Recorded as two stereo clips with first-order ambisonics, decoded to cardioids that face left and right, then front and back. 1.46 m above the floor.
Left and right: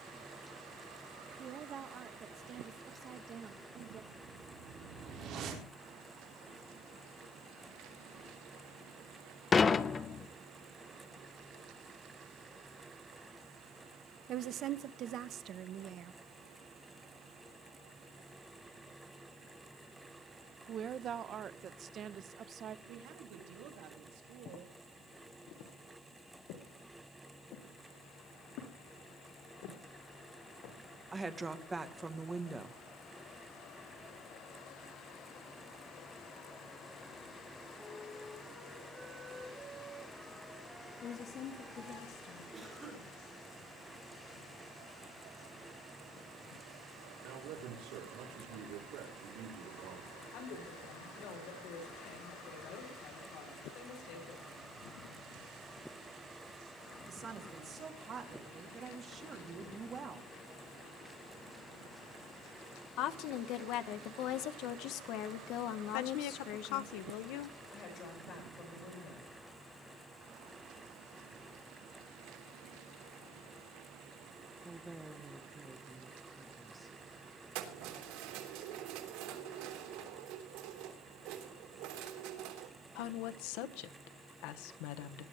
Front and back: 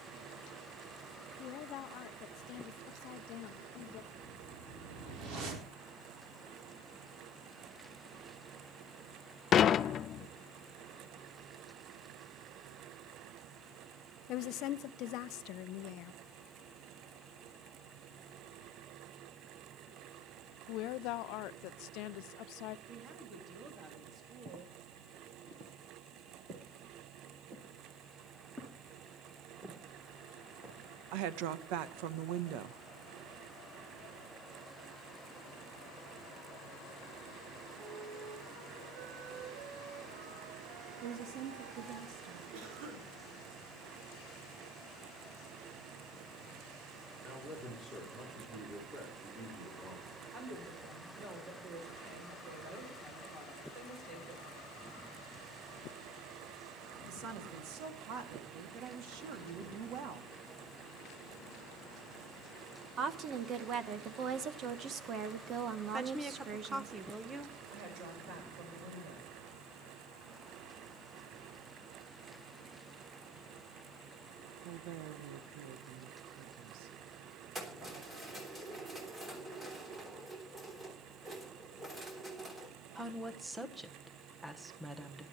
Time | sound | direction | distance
1.4 | a woman speaking | 35° right | 0.7 m
4.1 | a whoosh | 135° right | 4 m
9.5 | dishes clattering | 35° left | 0.5 m
14.3 | a woman speaking | 35° right | 0.7 m
20.7 | a woman speaking | 30° right | 0.5 m
22.9 | a woman speaking | 120° right | 2.5 m
24.4 | footsteps | 140° left | 3.5 m
31.1 | a woman speaking | 170° right | 1.1 m
37.8 | a flute | 175° right | 6 m
41.0 | a woman speaking | 145° left | 2.5 m
42.5 | a cough | 165° right | 5.5 m
47.2 | a man speaking | 110° right | 4.5 m
50.3 | a woman speaking | 125° left | 6.5 m
57.1 | a woman speaking | 155° right | 2.5 m
63.0 | a woman speaking | 125° left | 1.1 m
65.9 | a woman speaking | 100° left | 1.0 m
67.7 | a woman speaking | 150° left | 5.5 m
74.6 | a woman speaking | 170° right | 0.9 m
77.5 | keys jangling | 100° right | 3.5 m
83.0 | a woman speaking | 100° left | 1.2 m